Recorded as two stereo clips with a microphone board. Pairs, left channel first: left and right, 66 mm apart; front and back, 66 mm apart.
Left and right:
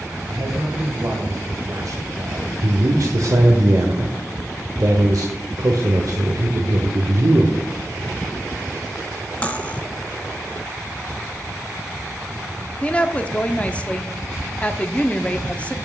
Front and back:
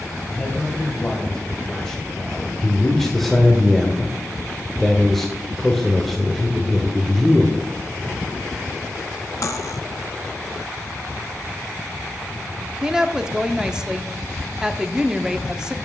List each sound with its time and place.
0.3 s a man speaking: 80° right, 3 m
2.6 s a man speaking: 85° right, 1.3 m
9.4 s cutlery clinking: 20° left, 0.7 m
12.8 s a woman speaking: 115° left, 0.7 m